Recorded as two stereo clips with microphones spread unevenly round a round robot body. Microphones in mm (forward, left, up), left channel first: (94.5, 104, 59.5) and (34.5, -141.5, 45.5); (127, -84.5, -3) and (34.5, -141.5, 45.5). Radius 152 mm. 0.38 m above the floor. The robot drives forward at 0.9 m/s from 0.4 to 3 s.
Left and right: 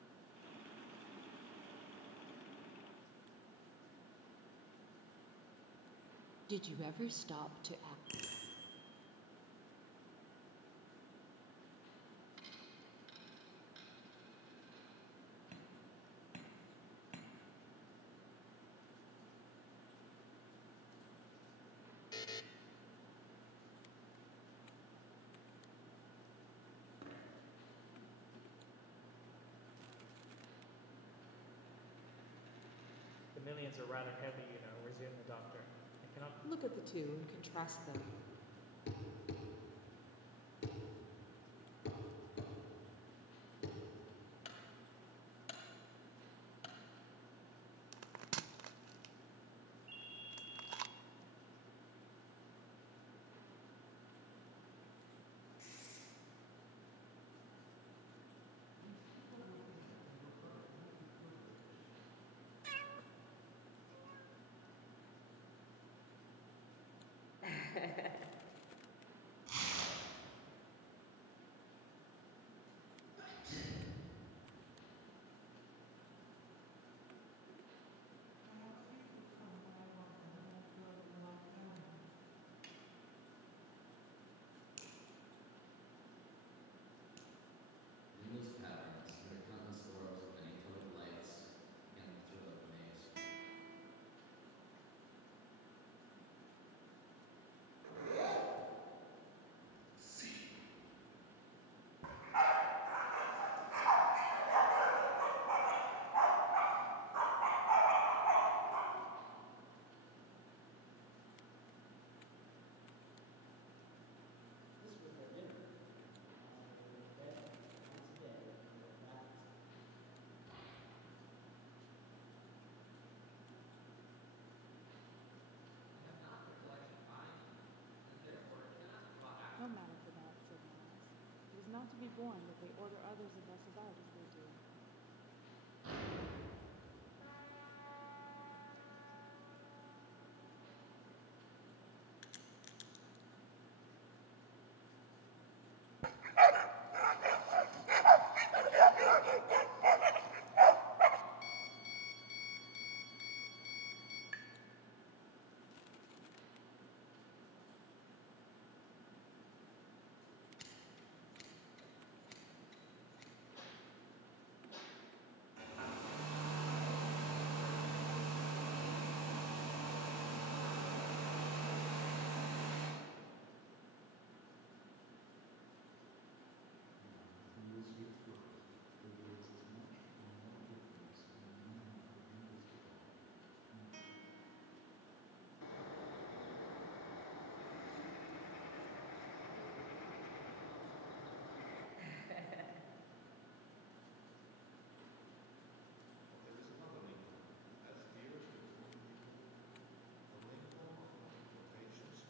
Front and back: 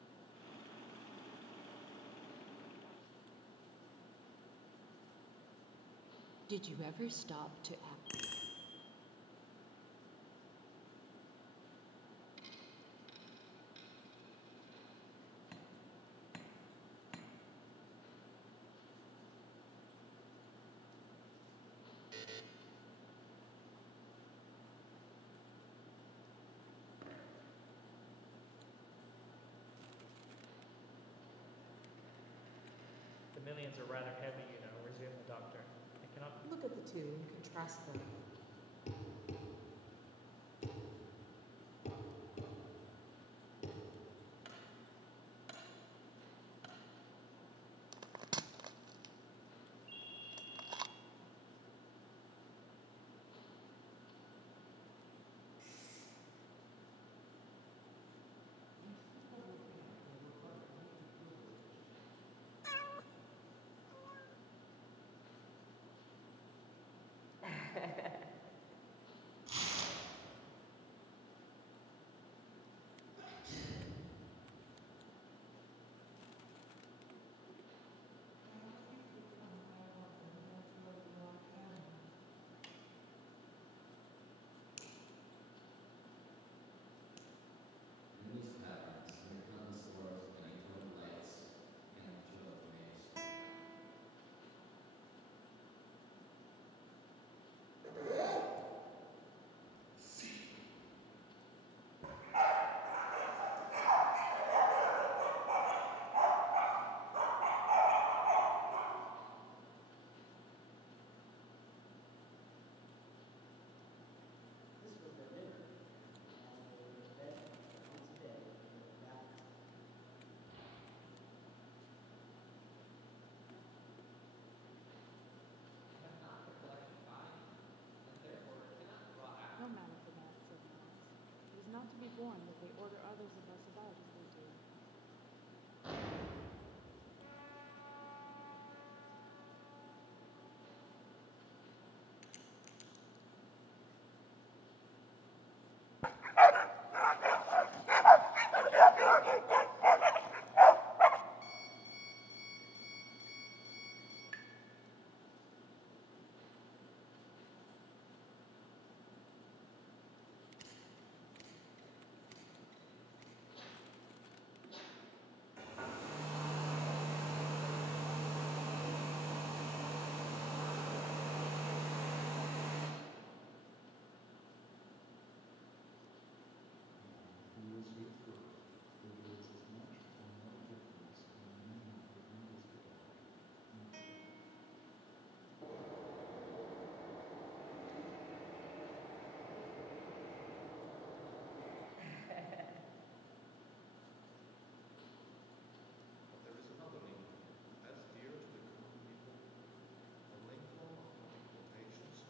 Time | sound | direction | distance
6.5 | a woman speaking | 115° right | 0.8 m
8.1 | a bicycle bell | 45° right | 3.5 m
12.4 | a dropped coin | 150° right | 2.5 m
15.5 | hammering | 45° right | 3 m
22.1 | a buzzer | 145° left | 0.6 m
27.0 | a dropped coin | 175° right | 2 m
33.4 | a man speaking | straight ahead | 1.8 m
36.4 | a woman speaking | 135° left | 1.1 m
37.9 | a thud | 30° left | 4 m
44.5 | a clunk | 145° left | 2 m
47.9 | a bell | 80° right | 0.6 m
49.9 | a ringtone | 45° right | 5.5 m
55.6 | writing | 160° left | 4 m
58.8 | a man speaking | 145° right | 2.5 m
62.6 | a cat meowing | 45° right | 0.6 m
67.4 | laughter | 50° left | 1.4 m
69.5 | tearing paper | 110° right | 4 m
73.2 | a sneeze | 160° right | 6 m
78.5 | a woman speaking | 140° right | 8 m
82.6 | a snare drum | 55° right | 4 m
84.8 | a finger snap | 70° right | 3.5 m
88.1 | a man speaking | straight behind | 7 m
93.2 | a guitar | 70° right | 1.0 m
97.8 | a zipper | 95° right | 3 m
99.6 | whispering | 155° right | 7.5 m
102.0 | a dog barking | 140° right | 5.5 m
114.8 | a man speaking | 35° right | 8 m
120.5 | a gunshot | straight behind | 6 m
126.0 | a man speaking | 75° right | 9.5 m
129.6 | a woman speaking | 115° right | 0.9 m
135.8 | an explosion | 70° right | 6 m
137.2 | a trumpet | 5° left | 3.5 m
142.2 | a crack | 45° left | 1.4 m
146.0 | a dog barking | 45° right | 0.6 m
151.4 | an alarm clock | 75° left | 3.5 m
154.3 | tapping | 25° right | 2 m
160.6 | scissors | 165° left | 2.5 m
163.6 | a whoosh | 5° right | 6.5 m
165.6 | a hair dryer | 80° right | 8 m
177.0 | a man speaking | 50° right | 9 m
183.9 | a guitar | 155° right | 1.8 m
185.6 | a bird | 110° left | 1.9 m
192.0 | laughter | 150° right | 2.5 m
196.3 | a man speaking | 50° right | 7.5 m